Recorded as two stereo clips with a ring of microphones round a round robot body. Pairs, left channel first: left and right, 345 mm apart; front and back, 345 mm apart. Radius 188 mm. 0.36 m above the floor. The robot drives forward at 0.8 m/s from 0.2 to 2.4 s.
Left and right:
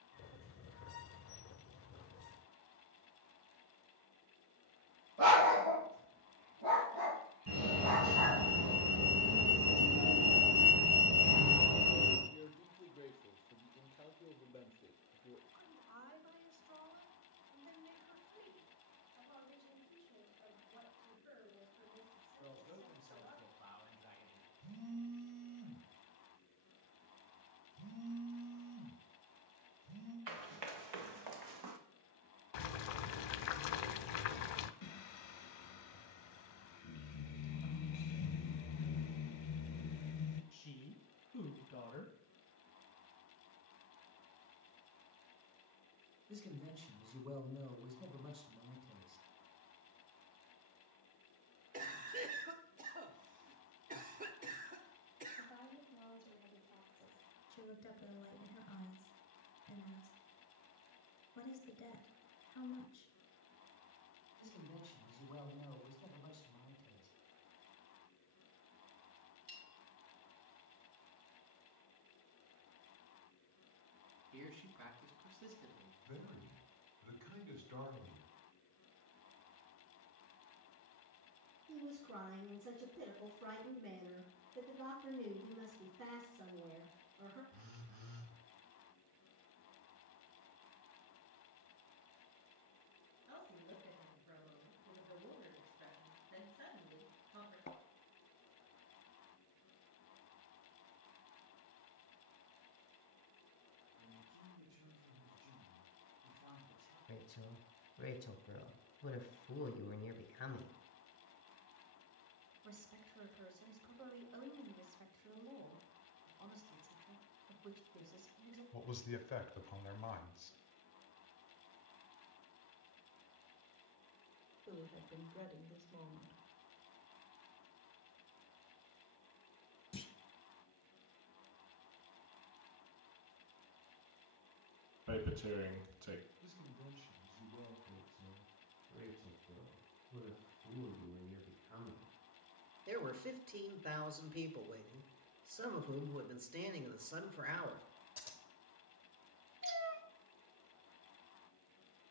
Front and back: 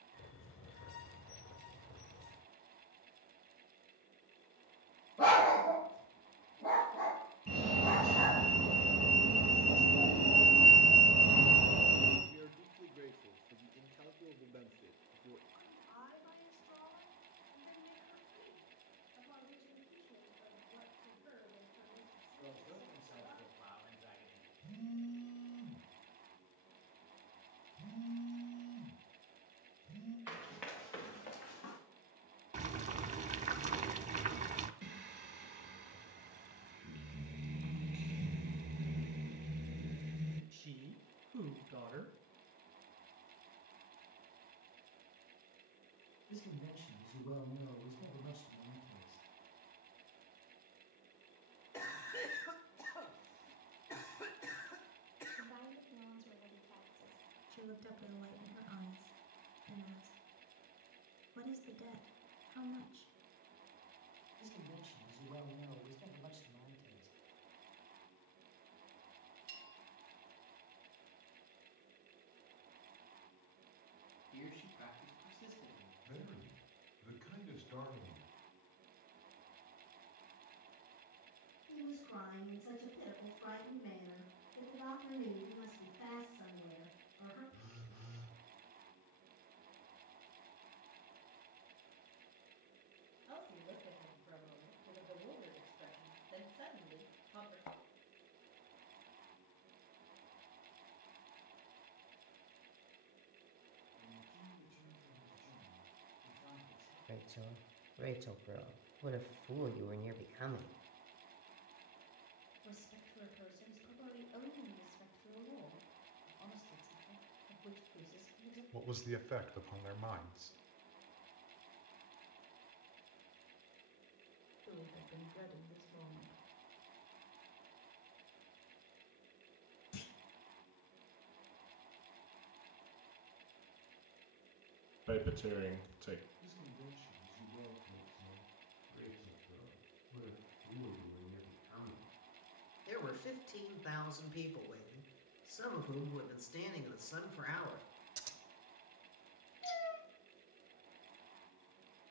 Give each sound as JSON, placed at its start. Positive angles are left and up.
{"t": 5.2, "sound": "a dog barking", "azimuth_deg": -85, "distance_m": 3.5}
{"t": 7.5, "sound": "a fire alarm", "azimuth_deg": -115, "distance_m": 5.0}
{"t": 12.3, "sound": "a man speaking", "azimuth_deg": 150, "distance_m": 0.8}
{"t": 15.5, "sound": "a woman speaking", "azimuth_deg": -50, "distance_m": 1.8}
{"t": 19.1, "sound": "a woman speaking", "azimuth_deg": -95, "distance_m": 5.0}
{"t": 22.4, "sound": "a man speaking", "azimuth_deg": -95, "distance_m": 4.0}
{"t": 24.6, "sound": "a phone buzzing", "azimuth_deg": -75, "distance_m": 2.0}
{"t": 30.3, "sound": "running footsteps", "azimuth_deg": -95, "distance_m": 1.7}
{"t": 32.5, "sound": "boiling", "azimuth_deg": 110, "distance_m": 0.5}
{"t": 34.8, "sound": "singing", "azimuth_deg": 115, "distance_m": 0.8}
{"t": 40.5, "sound": "a woman speaking", "azimuth_deg": 135, "distance_m": 2.0}
{"t": 46.3, "sound": "a man speaking", "azimuth_deg": -15, "distance_m": 3.5}
{"t": 51.7, "sound": "a cough", "azimuth_deg": -70, "distance_m": 0.8}
{"t": 55.4, "sound": "a woman speaking", "azimuth_deg": -175, "distance_m": 1.8}
{"t": 57.5, "sound": "a woman speaking", "azimuth_deg": 130, "distance_m": 1.6}
{"t": 64.4, "sound": "a man speaking", "azimuth_deg": 175, "distance_m": 2.5}
{"t": 69.5, "sound": "a bell", "azimuth_deg": -140, "distance_m": 2.5}
{"t": 74.3, "sound": "a man speaking", "azimuth_deg": -65, "distance_m": 3.0}
{"t": 76.0, "sound": "a man speaking", "azimuth_deg": -90, "distance_m": 4.0}
{"t": 81.7, "sound": "a woman speaking", "azimuth_deg": -50, "distance_m": 3.5}
{"t": 87.5, "sound": "a phone buzzing", "azimuth_deg": -75, "distance_m": 3.0}
{"t": 93.3, "sound": "a woman speaking", "azimuth_deg": -135, "distance_m": 4.0}
{"t": 97.7, "sound": "a thud", "azimuth_deg": 20, "distance_m": 1.0}
{"t": 104.0, "sound": "a man speaking", "azimuth_deg": -120, "distance_m": 4.0}
{"t": 107.1, "sound": "a woman speaking", "azimuth_deg": 125, "distance_m": 1.2}
{"t": 112.6, "sound": "a woman speaking", "azimuth_deg": -70, "distance_m": 2.0}
{"t": 118.7, "sound": "a man speaking", "azimuth_deg": 140, "distance_m": 1.1}
{"t": 124.7, "sound": "a woman speaking", "azimuth_deg": -30, "distance_m": 1.6}
{"t": 129.9, "sound": "a clunk", "azimuth_deg": 15, "distance_m": 0.9}
{"t": 135.1, "sound": "tearing paper", "azimuth_deg": -135, "distance_m": 0.9}
{"t": 136.4, "sound": "a man speaking", "azimuth_deg": -125, "distance_m": 2.0}
{"t": 137.9, "sound": "a woman speaking", "azimuth_deg": -30, "distance_m": 3.0}
{"t": 142.9, "sound": "a man speaking", "azimuth_deg": -35, "distance_m": 1.2}
{"t": 148.2, "sound": "scissors", "azimuth_deg": -175, "distance_m": 0.9}
{"t": 149.6, "sound": "a cat meowing", "azimuth_deg": -45, "distance_m": 0.7}